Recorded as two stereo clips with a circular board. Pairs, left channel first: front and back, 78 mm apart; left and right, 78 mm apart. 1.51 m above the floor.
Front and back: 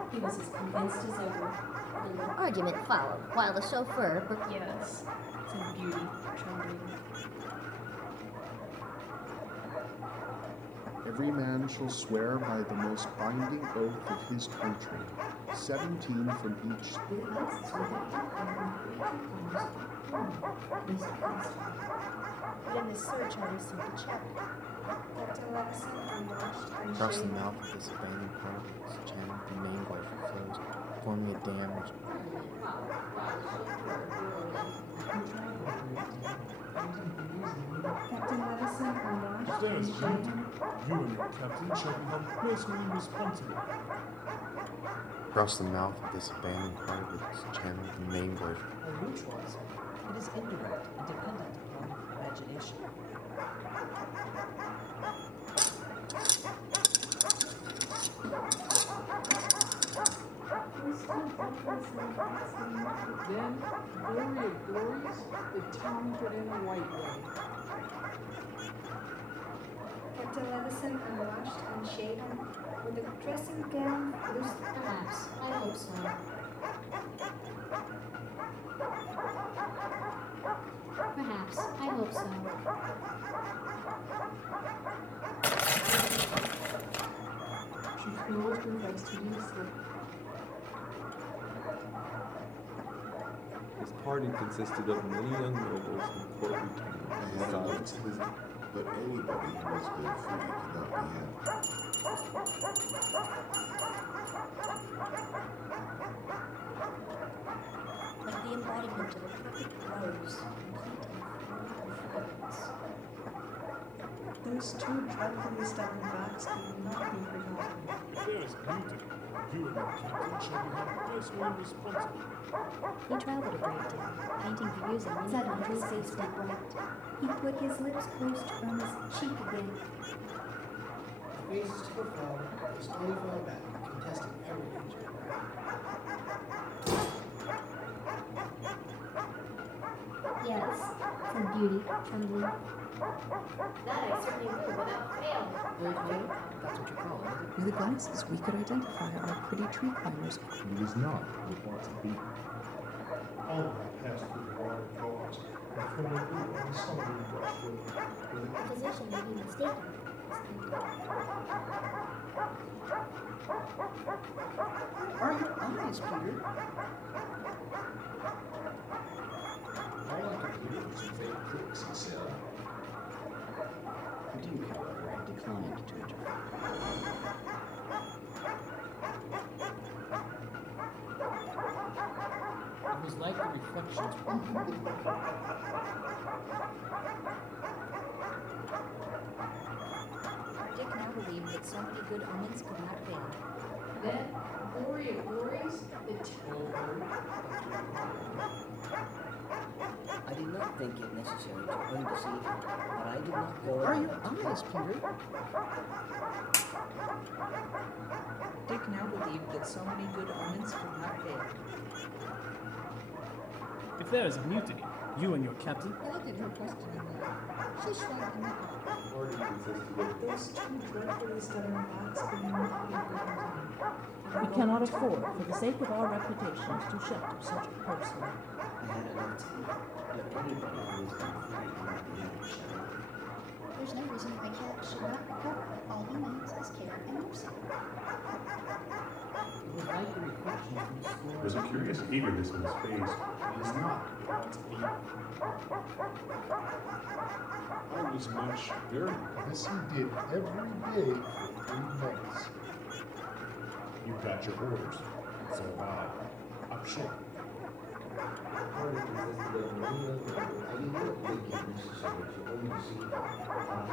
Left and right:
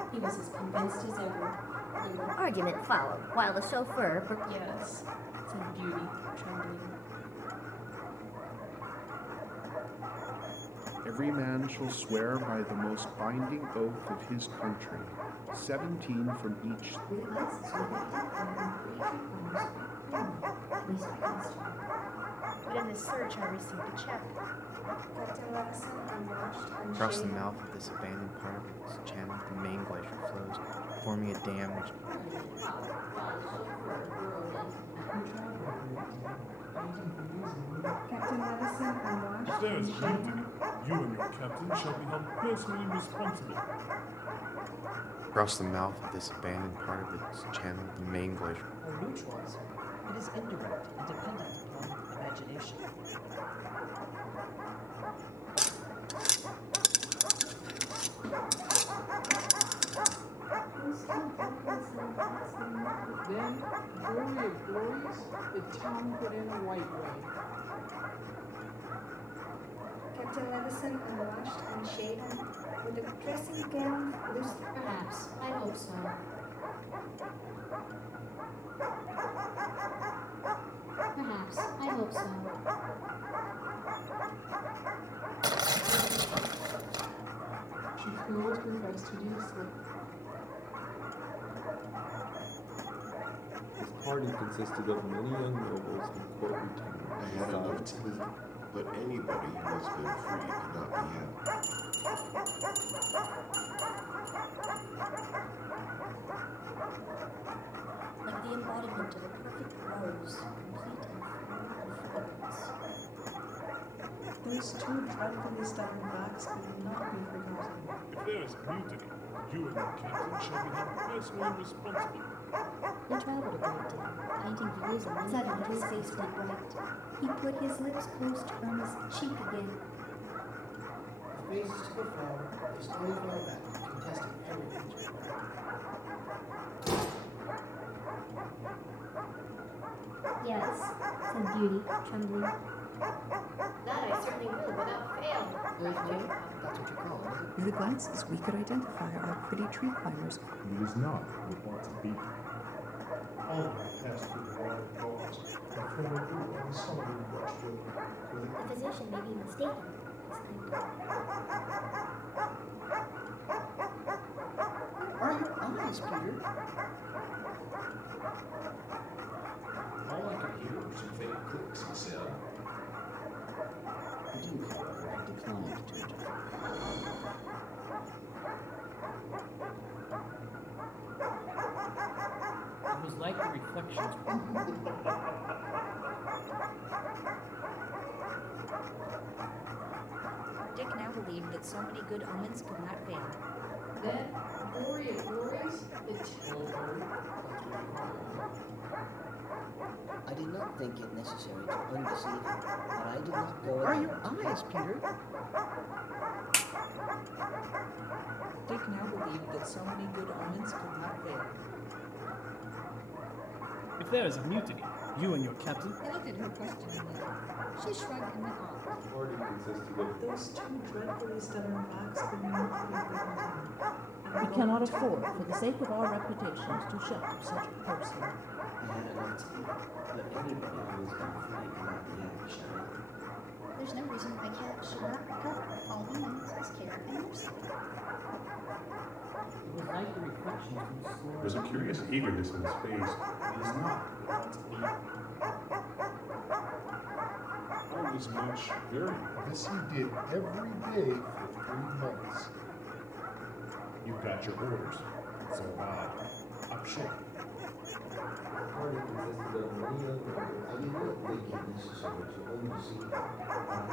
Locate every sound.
0.1 s a woman speaking: 120° left, 8.5 m
2.4 s a woman speaking: 150° left, 0.7 m
4.5 s a woman speaking: 105° left, 2.5 m
11.1 s a man speaking: 155° right, 0.7 m
17.1 s a woman speaking: 110° left, 6 m
22.7 s a woman speaking: 15° left, 1.0 m
25.1 s a woman speaking: 140° left, 4.5 m
27.0 s a man speaking: 170° left, 0.5 m
32.0 s a woman speaking: 155° left, 4 m
35.1 s a woman speaking: 145° left, 9 m
38.1 s a woman speaking: 150° left, 2 m
39.5 s a man speaking: 150° left, 1.3 m
45.4 s a man speaking: straight ahead, 0.6 m
48.8 s a man speaking: 40° left, 1.7 m
55.6 s tapping: 170° right, 0.6 m
60.8 s a woman speaking: 50° left, 3.5 m
63.2 s a woman speaking: 45° left, 1.2 m
70.1 s a woman speaking: 115° left, 4.5 m
74.7 s a woman speaking: 150° left, 5 m
81.2 s a woman speaking: 95° left, 2.0 m
85.4 s tearing paper: 65° right, 0.8 m
88.0 s a woman speaking: 55° left, 2.5 m
93.8 s a man speaking: 95° left, 1.0 m
97.2 s a man speaking: 165° left, 2.5 m
101.5 s a bell: 145° left, 3 m
108.3 s a woman speaking: 80° left, 2.5 m
114.4 s a woman speaking: 80° left, 2.5 m
118.1 s a man speaking: 170° left, 1.6 m
123.1 s a woman speaking: 85° right, 0.8 m
125.3 s a woman speaking: 65° left, 1.9 m
131.3 s a man speaking: 95° left, 8 m
136.8 s an explosion: 120° left, 8.5 m
140.4 s a woman speaking: 35° left, 1.6 m
143.8 s a woman speaking: 115° left, 4.5 m
145.8 s a woman speaking: 120° left, 1.0 m
147.6 s a woman speaking: 145° right, 0.6 m
150.6 s a man speaking: 145° left, 0.7 m
153.5 s a man speaking: 70° left, 4 m
158.6 s a woman speaking: 150° left, 3 m
165.0 s a man speaking: 70° left, 2 m
170.1 s a man speaking: 155° left, 5.5 m
174.3 s a man speaking: 105° left, 1.9 m
176.4 s a whoosh: 130° right, 0.7 m
182.9 s a man speaking: 155° left, 1.4 m
184.3 s laughter: 130° left, 4.5 m
190.8 s a woman speaking: straight behind, 1.4 m
194.0 s a woman speaking: 80° left, 6 m
196.4 s a woman speaking: 65° left, 8 m
200.3 s a man speaking: 65° left, 1.1 m
203.6 s a man speaking: 15° right, 0.7 m
206.5 s a clap: 10° left, 0.6 m
208.7 s a woman speaking: 85° left, 2.5 m
214.0 s a man speaking: 50° left, 0.7 m
216.0 s a woman speaking: 170° left, 2.5 m
218.8 s a man speaking: 115° left, 5 m
220.2 s a woman speaking: 120° left, 5 m
224.4 s a woman speaking: 135° right, 0.7 m
228.8 s a man speaking: 110° left, 3.5 m
233.8 s a woman speaking: 140° left, 3 m
239.7 s a man speaking: 150° left, 1.5 m
241.4 s a man speaking: 130° left, 4 m
243.4 s a man speaking: 90° left, 5 m
247.9 s a man speaking: 95° left, 3 m
249.3 s a man speaking: 35° left, 1.4 m
254.0 s a man speaking: 45° left, 3 m
258.5 s a man speaking: 140° left, 5.5 m
260.7 s a man speaking: 100° left, 5 m